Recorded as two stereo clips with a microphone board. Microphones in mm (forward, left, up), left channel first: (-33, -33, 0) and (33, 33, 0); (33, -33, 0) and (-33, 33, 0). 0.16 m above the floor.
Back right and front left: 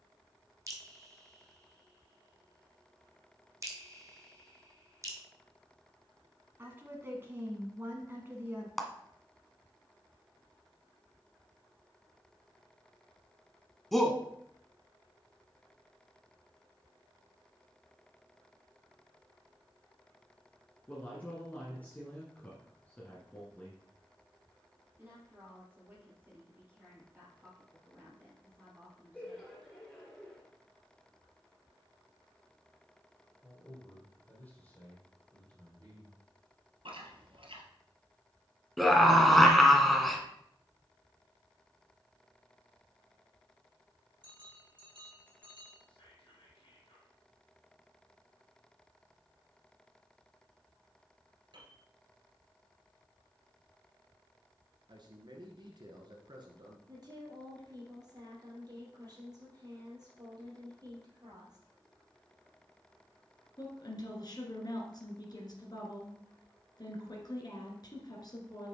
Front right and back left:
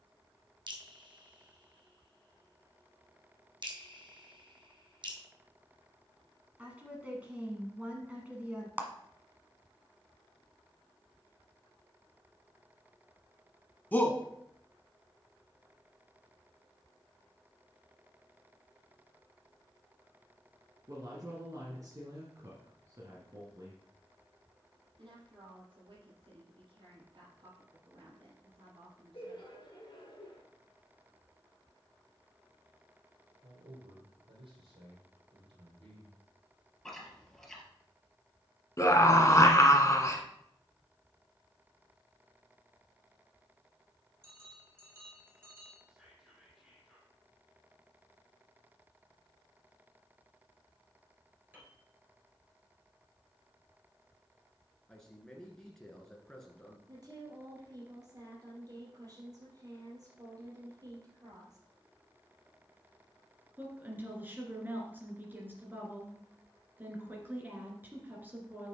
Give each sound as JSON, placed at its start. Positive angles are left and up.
{"t": 0.7, "sound": "dripping", "azimuth_deg": 100, "distance_m": 1.9}
{"t": 6.6, "sound": "a woman speaking", "azimuth_deg": 80, "distance_m": 1.6}
{"t": 8.8, "sound": "a clap", "azimuth_deg": 135, "distance_m": 1.1}
{"t": 13.9, "sound": "a shout", "azimuth_deg": -50, "distance_m": 1.0}
{"t": 20.9, "sound": "a woman speaking", "azimuth_deg": 160, "distance_m": 1.9}
{"t": 25.0, "sound": "a woman speaking", "azimuth_deg": 110, "distance_m": 5.0}
{"t": 29.1, "sound": "laughter", "azimuth_deg": -50, "distance_m": 2.5}
{"t": 33.4, "sound": "a man speaking", "azimuth_deg": 150, "distance_m": 4.5}
{"t": 36.9, "sound": "chewing", "azimuth_deg": 40, "distance_m": 1.6}
{"t": 38.8, "sound": "a scream", "azimuth_deg": -45, "distance_m": 1.4}
{"t": 44.2, "sound": "a bell", "azimuth_deg": 70, "distance_m": 4.5}
{"t": 45.9, "sound": "whispering", "azimuth_deg": -145, "distance_m": 5.0}
{"t": 51.5, "sound": "a piano", "azimuth_deg": 70, "distance_m": 2.5}
{"t": 54.9, "sound": "a man speaking", "azimuth_deg": 40, "distance_m": 1.7}
{"t": 56.9, "sound": "a woman speaking", "azimuth_deg": 90, "distance_m": 3.5}
{"t": 63.6, "sound": "a woman speaking", "azimuth_deg": -160, "distance_m": 2.5}